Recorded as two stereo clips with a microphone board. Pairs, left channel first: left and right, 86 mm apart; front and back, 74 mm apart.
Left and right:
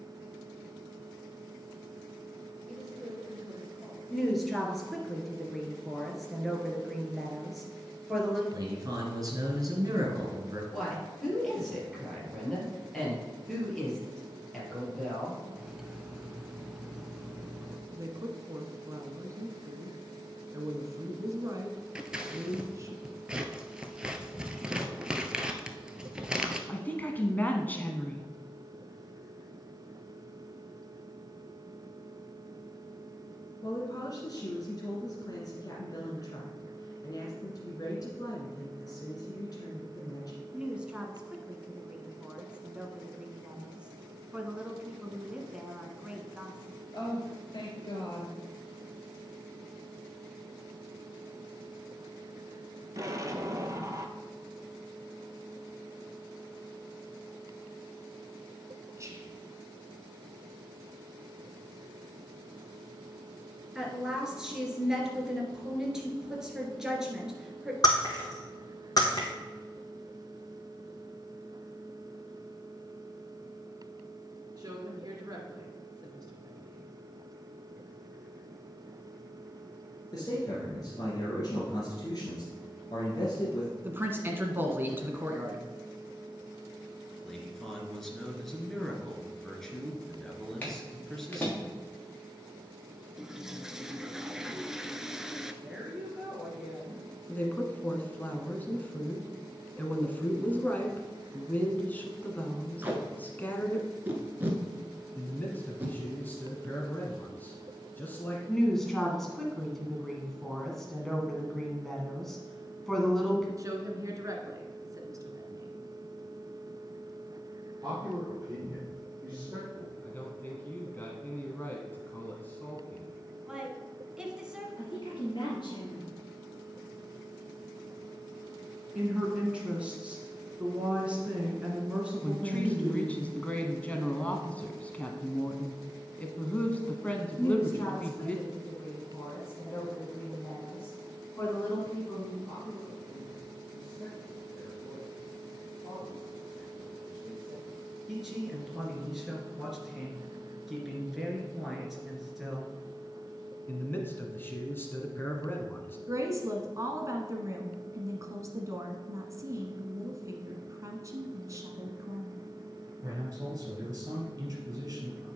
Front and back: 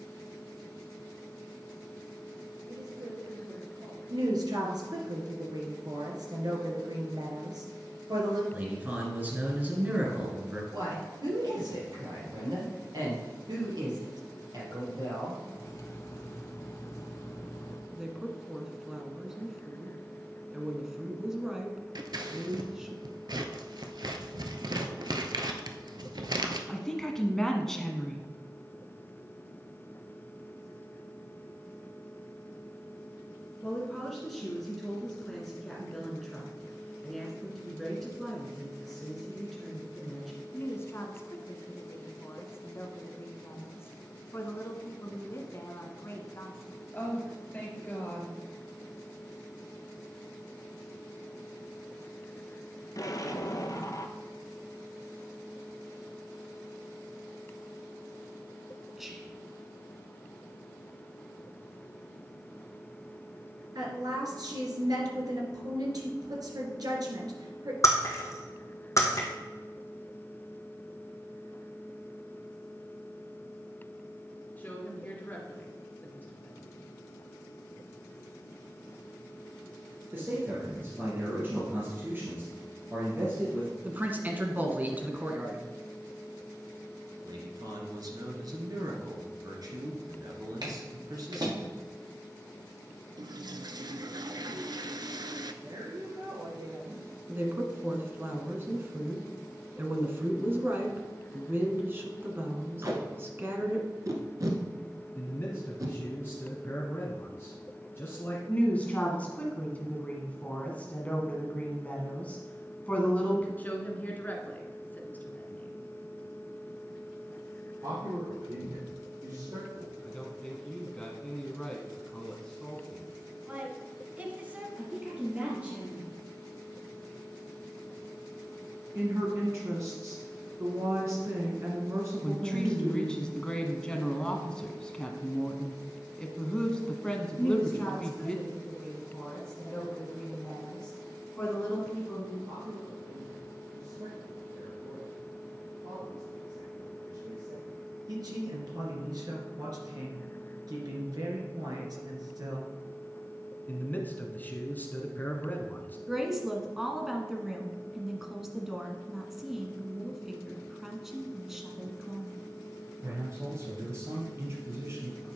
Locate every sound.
2.7 s a woman speaking: 175° left, 3.5 m
4.1 s a woman speaking: straight behind, 2 m
8.5 s a man speaking: 120° right, 2.5 m
10.7 s a woman speaking: 175° left, 4 m
15.6 s cutlery clinking: 10° right, 0.9 m
17.9 s a woman speaking: 100° right, 1.3 m
21.9 s scissors: 170° right, 0.8 m
26.7 s a woman speaking: 70° left, 1.1 m
33.6 s a woman speaking: 85° left, 1.7 m
40.5 s a woman speaking: 20° right, 1.3 m
46.9 s a woman speaking: 65° left, 3.5 m
53.0 s an explosion: 40° right, 0.9 m
59.0 s whispering: 95° right, 1.3 m
63.8 s a woman speaking: 175° right, 2 m
67.8 s breaking glass: 45° left, 1.8 m
74.6 s a woman speaking: 50° right, 1.7 m
80.1 s a man speaking: 125° left, 2.5 m
83.8 s a man speaking: 135° right, 1.2 m
87.2 s a man speaking: 175° left, 1.8 m
90.6 s footsteps: 160° left, 4 m
93.2 s a toilet flushing: 175° right, 0.5 m
95.6 s a woman speaking: 170° right, 2.5 m
97.3 s a woman speaking: 145° left, 1.5 m
102.8 s tape being pulled: 150° right, 1.4 m
105.2 s a man speaking: 35° left, 1.2 m
108.5 s a woman speaking: 10° left, 1.5 m
113.6 s a woman speaking: 60° right, 1.5 m
117.8 s a man speaking: 160° right, 4 m
120.0 s a man speaking: 60° left, 1.3 m
123.5 s a woman speaking: 155° right, 1.2 m
124.8 s a woman speaking: 105° left, 3 m
128.9 s a woman speaking: 160° right, 1.7 m
132.2 s a woman speaking: 55° left, 1.1 m
137.4 s a woman speaking: 60° left, 1.8 m
142.5 s a man speaking: 175° right, 3.5 m
148.1 s a man speaking: 175° right, 2.5 m
153.7 s a man speaking: 45° left, 1.2 m
156.1 s a woman speaking: 100° right, 1.3 m
163.0 s a man speaking: 140° right, 3 m